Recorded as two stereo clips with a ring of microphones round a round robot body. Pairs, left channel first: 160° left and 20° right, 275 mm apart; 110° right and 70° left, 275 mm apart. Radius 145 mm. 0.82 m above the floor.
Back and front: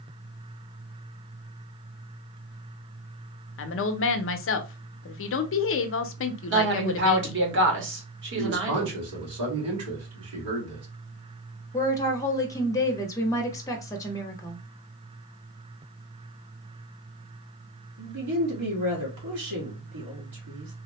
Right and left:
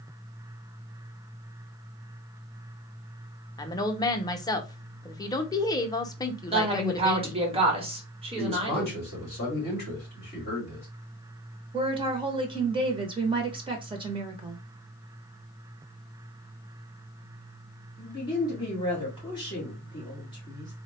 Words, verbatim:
I'm an old man myself, but if you don't behave, I'll spank you Not like I having the would a power to baby. be a goddess. She She's an was idol. conscious of a sudden interest as she heard this. Were it our holy King David's, we might expect such a miracle. You begin to be rather pushing, the old trees.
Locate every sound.
3.6 s a woman speaking: 175° left, 0.5 m
6.5 s a woman speaking: 5° left, 1.1 m
8.4 s a man speaking: 55° right, 2 m
11.7 s a woman speaking: 100° left, 0.8 m
18.0 s a woman speaking: 40° right, 1.4 m